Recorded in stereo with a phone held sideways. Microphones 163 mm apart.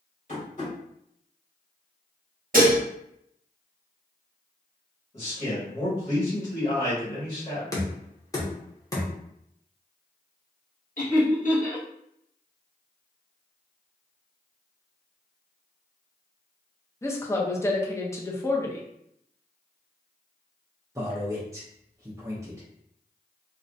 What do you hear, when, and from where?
0.3 s tapping: 55° left (ahead or behind), 1.3 m
2.5 s dishes clattering: 60° right (ahead or behind), 0.8 m
5.1 s a man speaking: 40° left (ahead or behind), 1.5 m
7.7 s knocking: 20° left (ahead or behind), 0.7 m
11.0 s laughter: 55° left (ahead or behind), 1.4 m
17.0 s a woman speaking: 15° left (ahead or behind), 0.6 m
20.9 s a man speaking: 20° right (ahead or behind), 0.5 m